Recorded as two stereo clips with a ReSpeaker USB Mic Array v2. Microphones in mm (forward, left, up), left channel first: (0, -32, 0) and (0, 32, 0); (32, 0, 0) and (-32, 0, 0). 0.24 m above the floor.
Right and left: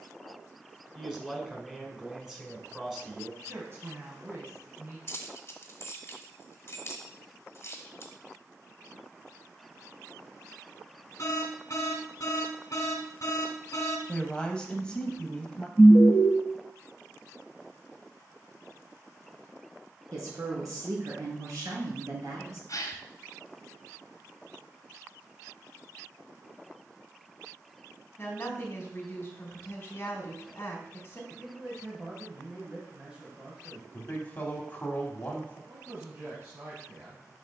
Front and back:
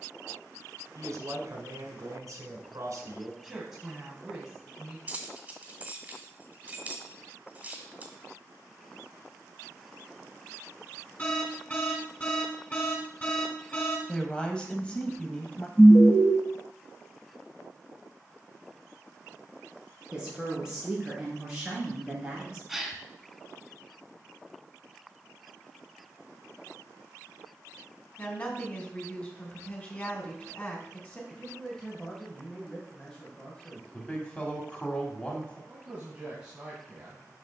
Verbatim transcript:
He is like a man glancing across the ocean. certain rischi. They rise and sink beneath my... His fur was sleeker and more shiny than that of... Now nothing is reduced from potentiality to act except... The big fellow curled one... Why doesn't Jack Snipe can?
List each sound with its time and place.
0.9 s a man speaking: 170° left, 1.9 m
3.4 s a woman speaking: 100° left, 1.3 m
5.1 s keys jangling: 120° right, 1.1 m
11.2 s an alarm: 60° right, 1.6 m
14.1 s a woman speaking: 40° right, 1.0 m
15.8 s an alarm: 45° right, 1.0 m
20.1 s a woman speaking: 100° left, 3 m
22.7 s a gasp: 90° right, 0.8 m
28.2 s a woman speaking: 50° right, 2 m
31.3 s a man speaking: 45° left, 1.3 m
33.9 s a man speaking: 55° right, 1.5 m
35.7 s a man speaking: 115° left, 1.5 m